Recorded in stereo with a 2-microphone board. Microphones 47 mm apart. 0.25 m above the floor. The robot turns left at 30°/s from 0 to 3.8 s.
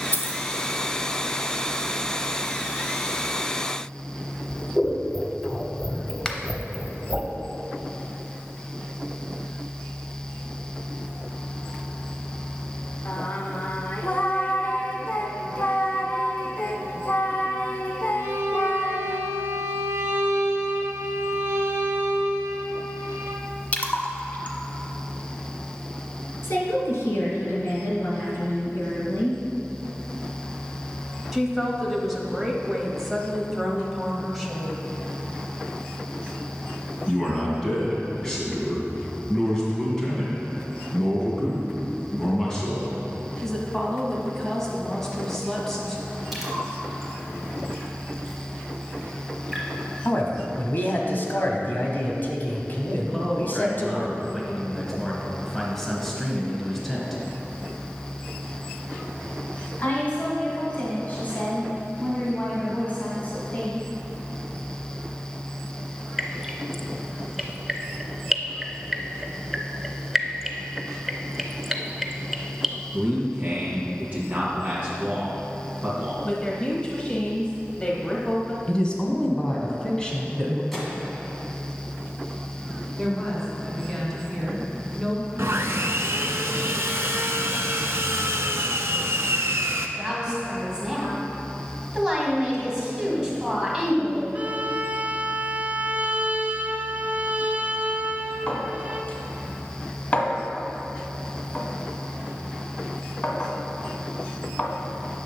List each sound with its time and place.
0.1 s a dropped coin: 40° left (ahead or behind), 0.9 m; by 0.4 s 50° left (ahead or behind), 0.9 m
4.5 s scissors: 5° left (ahead or behind), 1.0 m
6.2 s a finger snap: 15° left (ahead or behind), 0.7 m
13.1 s singing: 45° left (ahead or behind), 0.7 m
18.2 s a violin: 65° right (ahead or behind), 0.7 m
23.7 s a splash: 30° left (ahead or behind), 0.8 m
26.4 s a woman speaking: 60° left (ahead or behind), 2.5 m
31.3 s a woman speaking: 5° right (ahead or behind), 1.1 m
37.1 s a man speaking: 5° left (ahead or behind), 2.5 m
43.4 s a woman speaking: 5° left (ahead or behind), 1.8 m
46.3 s a splash: 5° right (ahead or behind), 2.5 m
50.0 s a man speaking: 45° left (ahead or behind), 1.2 m
53.1 s a man speaking: 5° left (ahead or behind), 1.5 m
59.8 s a woman speaking: 35° left (ahead or behind), 1.6 m
66.2 s dripping: 5° right (ahead or behind), 0.8 m
72.9 s a man speaking: 30° right (ahead or behind), 1.6 m
76.2 s a woman speaking: 20° left (ahead or behind), 1.0 m
78.7 s a woman speaking: 20° left (ahead or behind), 1.2 m
80.7 s a microwave: centre (ahead or behind), 1.6 m
83.0 s a woman speaking: centre (ahead or behind), 3 m
85.4 s sawing: 70° right (ahead or behind), 0.5 m
90.0 s a woman speaking: 15° right (ahead or behind), 1.9 m
94.3 s a violin: 35° right (ahead or behind), 0.5 m
98.5 s a clink: 30° left (ahead or behind), 1.2 m